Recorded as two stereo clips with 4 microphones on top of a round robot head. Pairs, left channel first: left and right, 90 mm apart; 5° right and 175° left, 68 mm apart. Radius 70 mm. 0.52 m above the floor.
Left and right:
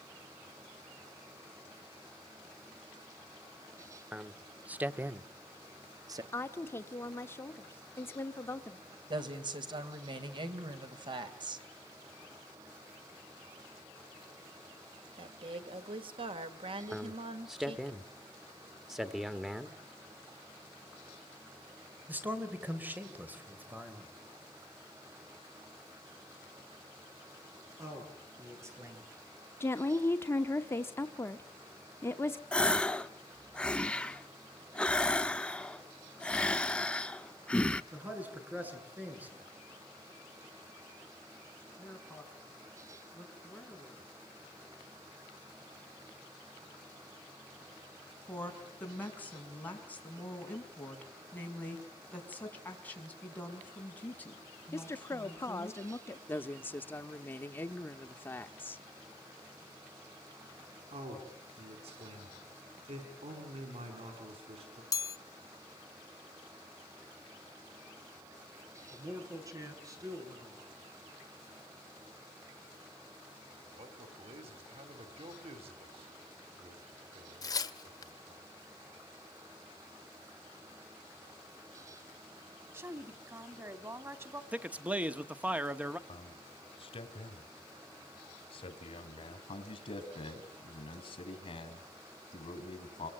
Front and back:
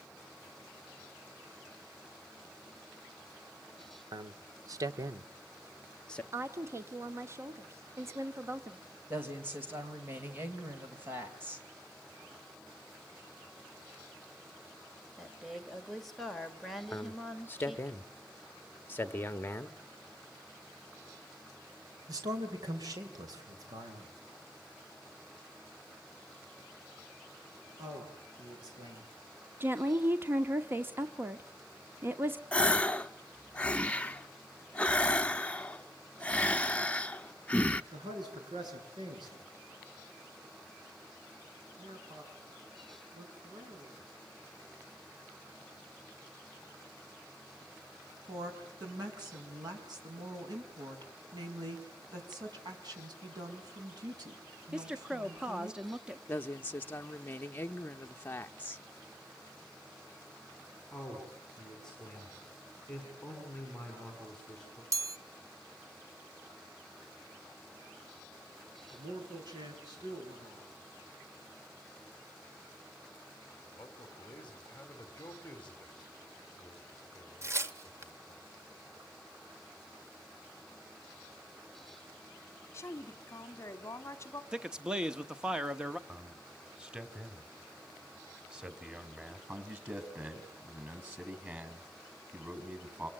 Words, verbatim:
Um, step in. So I can take you on my shoulders and swim for both of us. Does he insist on remaining ignorant of the facts? That big, ugly scar branded um, him on step cheek. in, said the young man. The storm had become shapeless from its violence. Oh, he explained. Gently, he turned her face upward. It was... The hut is progressing famously. For the maxim lacks the moral import, namely, that such actions be done from duty. Mister Crow paused and looked at... Does he insist on remaining ignorant of the facts? Oh, he explained. If only my mortals was... A mortal chant still is on. What the blazes kind of a joke is this? Shall you be gone very long, Archibald? Thickets blaze with the fire of their... Um, step in, said the young man. On his deathbed, with an unsteady hand, he wrote me the, fo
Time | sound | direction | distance
4.1 | a man speaking | 170° right | 1.5 m
6.3 | a woman speaking | 145° left | 1.7 m
9.1 | a woman speaking | 120° right | 3.5 m
15.2 | a woman speaking | 90° right | 2 m
16.9 | a man speaking | 10° right | 1.0 m
22.1 | a man speaking | 160° right | 3.5 m
27.8 | a man speaking | 145° right | 7.5 m
29.6 | a woman speaking | 140° left | 1.1 m
32.5 | a gasp | 30° left | 0.9 m
37.9 | a man speaking | 160° right | 7.5 m
41.8 | a man speaking | 170° left | 7 m
48.3 | a woman speaking | 160° left | 6 m
54.7 | a woman speaking | 110° left | 0.9 m
56.3 | a woman speaking | 40° left | 0.8 m
60.9 | a man speaking | 85° right | 6 m
64.9 | a chime | 140° left | 0.8 m
68.9 | a man speaking | 140° right | 7 m
73.7 | a man speaking | 75° right | 3 m
77.4 | tearing paper | 135° left | 1.8 m
82.7 | a woman speaking | 35° right | 1.7 m
84.5 | a man speaking | 130° right | 1.0 m
86.1 | a man speaking | 100° left | 2.5 m
89.5 | a man speaking | 115° left | 5.5 m